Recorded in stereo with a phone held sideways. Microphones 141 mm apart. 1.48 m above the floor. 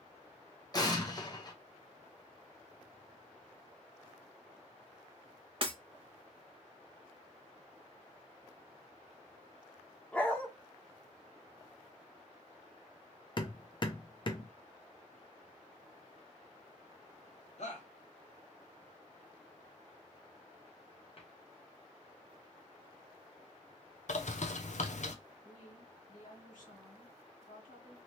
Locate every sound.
0.7 s an explosion: 30° left (ahead or behind), 0.7 m
5.6 s breaking glass: 45° right (ahead or behind), 1.1 m
10.1 s a dog barking: 10° left (ahead or behind), 1.0 m
13.4 s hammering: 35° left (ahead or behind), 0.7 m
17.6 s a shout: 55° left (ahead or behind), 1.6 m
21.2 s a cupboard door: 45° left (ahead or behind), 0.8 m
24.1 s a bird: 65° left (ahead or behind), 0.6 m
25.4 s a woman speaking: 80° left, 1.8 m